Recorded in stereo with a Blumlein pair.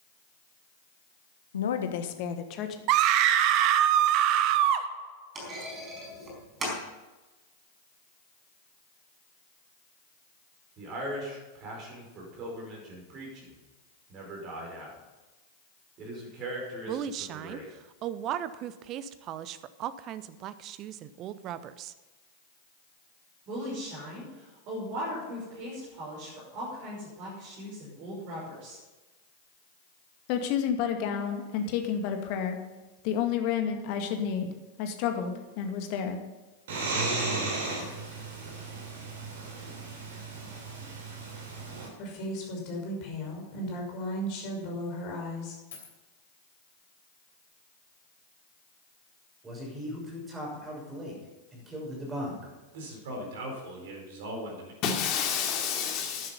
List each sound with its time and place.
1.5 s a woman speaking: 70° left, 1.3 m; by 2.8 s 30° left, 1.7 m
2.9 s a scream: 40° right, 1.0 m
5.3 s a clunk: 25° right, 4.5 m
10.8 s a man speaking: 35° right, 5.5 m
16.9 s a woman speaking: 35° right, 0.7 m
23.5 s a woman speaking: 40° right, 6 m
30.3 s a woman speaking: 45° left, 2.0 m
36.7 s snoring: 55° right, 3 m
42.0 s a woman speaking: 40° left, 5.5 m
45.7 s a dropped coin: 55° left, 3 m
49.4 s a man speaking: 15° right, 6.5 m
52.7 s a man speaking: 55° right, 4 m
54.8 s breaking glass: 40° left, 2 m